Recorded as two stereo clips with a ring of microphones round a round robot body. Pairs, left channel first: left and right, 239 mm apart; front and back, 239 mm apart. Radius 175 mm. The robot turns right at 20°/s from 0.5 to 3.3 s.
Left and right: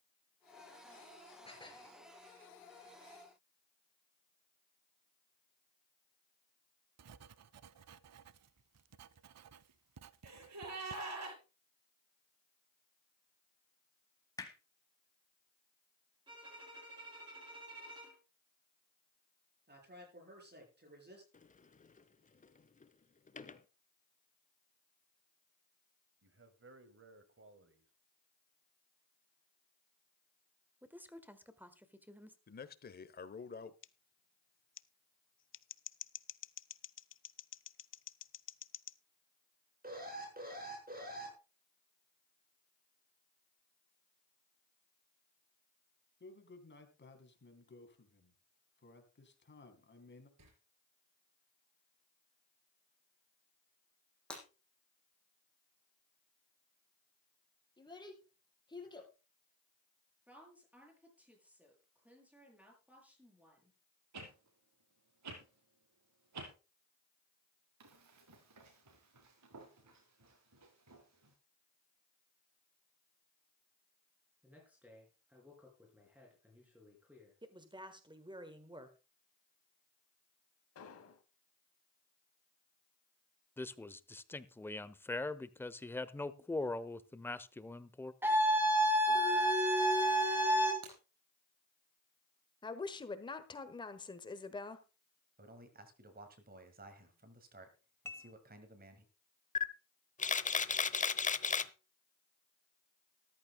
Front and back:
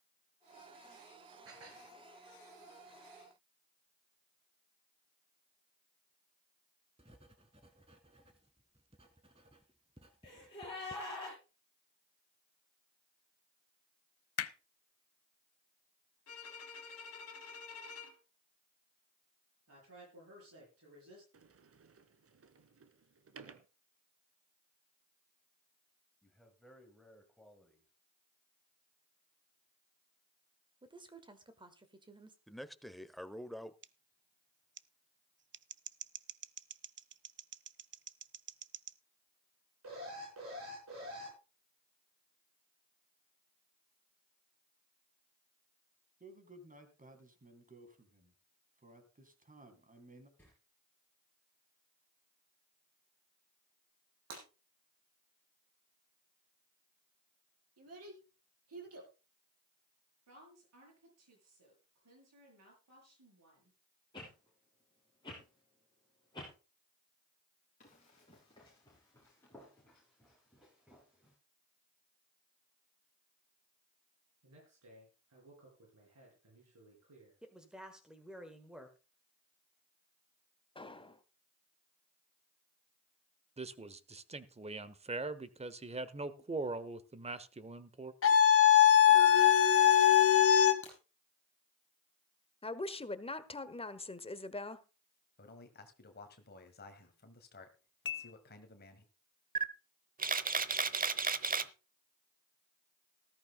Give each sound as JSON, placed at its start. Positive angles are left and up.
{"t": 1.4, "sound": "dishes clattering", "azimuth_deg": 155, "distance_m": 5.0}
{"t": 7.0, "sound": "writing", "azimuth_deg": -105, "distance_m": 0.6}
{"t": 10.2, "sound": "a gasp", "azimuth_deg": -75, "distance_m": 7.5}
{"t": 14.4, "sound": "hammering", "azimuth_deg": 15, "distance_m": 0.8}
{"t": 16.3, "sound": "a violin", "azimuth_deg": -20, "distance_m": 2.5}
{"t": 19.7, "sound": "a man speaking", "azimuth_deg": -135, "distance_m": 8.0}
{"t": 21.3, "sound": "a sliding door", "azimuth_deg": 150, "distance_m": 1.0}
{"t": 26.2, "sound": "a man speaking", "azimuth_deg": -90, "distance_m": 2.0}
{"t": 30.8, "sound": "a woman speaking", "azimuth_deg": -160, "distance_m": 1.4}
{"t": 32.5, "sound": "a man speaking", "azimuth_deg": 90, "distance_m": 1.1}
{"t": 33.8, "sound": "scissors", "azimuth_deg": 135, "distance_m": 0.7}
{"t": 39.8, "sound": "an alarm", "azimuth_deg": -140, "distance_m": 6.5}
{"t": 46.2, "sound": "a man speaking", "azimuth_deg": 125, "distance_m": 3.5}
{"t": 50.4, "sound": "a door slam", "azimuth_deg": -85, "distance_m": 5.0}
{"t": 54.3, "sound": "breaking glass", "azimuth_deg": 175, "distance_m": 7.5}
{"t": 57.8, "sound": "a child speaking", "azimuth_deg": 160, "distance_m": 6.0}
{"t": 60.3, "sound": "a woman speaking", "azimuth_deg": -175, "distance_m": 7.5}
{"t": 64.1, "sound": "a whoosh", "azimuth_deg": -75, "distance_m": 3.0}
{"t": 67.8, "sound": "running footsteps", "azimuth_deg": -70, "distance_m": 2.5}
{"t": 74.4, "sound": "a man speaking", "azimuth_deg": -175, "distance_m": 5.5}
{"t": 77.4, "sound": "a man speaking", "azimuth_deg": -100, "distance_m": 1.4}
{"t": 80.8, "sound": "an explosion", "azimuth_deg": 70, "distance_m": 1.4}
{"t": 83.6, "sound": "a man speaking", "azimuth_deg": 160, "distance_m": 1.0}
{"t": 88.2, "sound": "a scream", "azimuth_deg": -10, "distance_m": 2.0}
{"t": 90.8, "sound": "breaking glass", "azimuth_deg": -55, "distance_m": 4.5}
{"t": 92.6, "sound": "a woman speaking", "azimuth_deg": 40, "distance_m": 1.2}
{"t": 95.4, "sound": "a man speaking", "azimuth_deg": -45, "distance_m": 1.8}
{"t": 98.0, "sound": "dishes clattering", "azimuth_deg": 15, "distance_m": 0.8}
{"t": 99.5, "sound": "a camera shutter", "azimuth_deg": 140, "distance_m": 0.9}